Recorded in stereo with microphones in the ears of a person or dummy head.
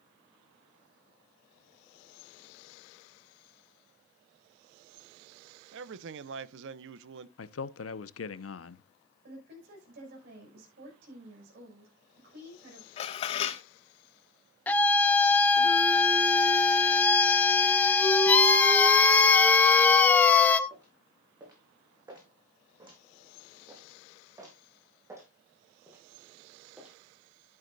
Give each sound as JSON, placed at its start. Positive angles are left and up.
{"t": 5.7, "sound": "a man speaking", "side_deg": -75, "distance_m": 0.7}
{"t": 7.4, "sound": "a man speaking", "side_deg": 70, "distance_m": 0.7}
{"t": 9.2, "sound": "a woman speaking", "side_deg": -55, "distance_m": 6.5}
{"t": 13.0, "sound": "dishes clattering", "side_deg": 40, "distance_m": 0.7}
{"t": 14.7, "sound": "a scream", "side_deg": 10, "distance_m": 1.4}
{"t": 20.7, "sound": "footsteps", "side_deg": -25, "distance_m": 6.0}